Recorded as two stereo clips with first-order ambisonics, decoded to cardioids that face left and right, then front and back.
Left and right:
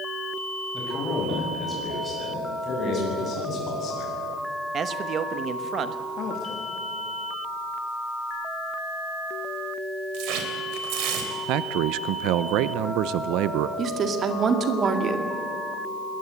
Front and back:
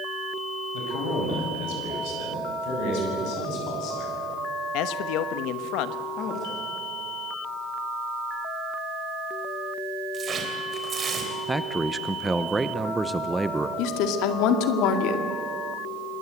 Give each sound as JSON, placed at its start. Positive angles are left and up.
{"t": 0.7, "sound": "a man speaking", "azimuth_deg": 0, "distance_m": 7.0}
{"t": 4.7, "sound": "a man speaking", "azimuth_deg": -30, "distance_m": 1.0}
{"t": 6.2, "sound": "a man speaking", "azimuth_deg": 45, "distance_m": 2.5}
{"t": 10.1, "sound": "tearing paper", "azimuth_deg": -110, "distance_m": 3.5}
{"t": 11.5, "sound": "a man speaking", "azimuth_deg": -100, "distance_m": 0.7}
{"t": 13.8, "sound": "a woman speaking", "azimuth_deg": -30, "distance_m": 2.0}